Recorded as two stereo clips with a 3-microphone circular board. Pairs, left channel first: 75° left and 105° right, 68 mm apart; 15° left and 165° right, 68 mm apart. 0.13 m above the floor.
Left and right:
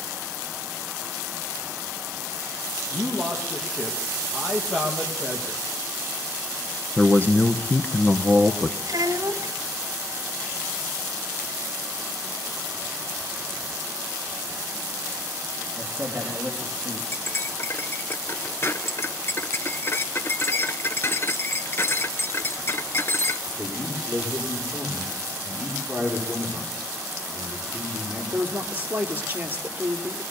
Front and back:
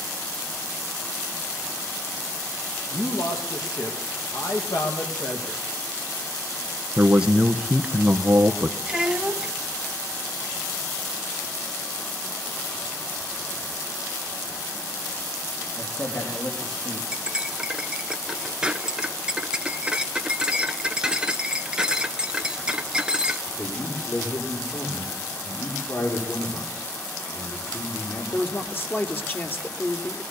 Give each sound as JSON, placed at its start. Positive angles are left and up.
{"t": 2.9, "sound": "a man speaking", "azimuth_deg": -10, "distance_m": 6.0}
{"t": 7.0, "sound": "a man speaking", "azimuth_deg": 125, "distance_m": 1.4}
{"t": 8.9, "sound": "a child speaking", "azimuth_deg": -80, "distance_m": 1.8}
{"t": 15.8, "sound": "a man speaking", "azimuth_deg": -20, "distance_m": 6.0}
{"t": 17.1, "sound": "cutlery clinking", "azimuth_deg": 120, "distance_m": 1.2}
{"t": 23.5, "sound": "a man speaking", "azimuth_deg": -25, "distance_m": 8.5}
{"t": 28.3, "sound": "a woman speaking", "azimuth_deg": -40, "distance_m": 3.0}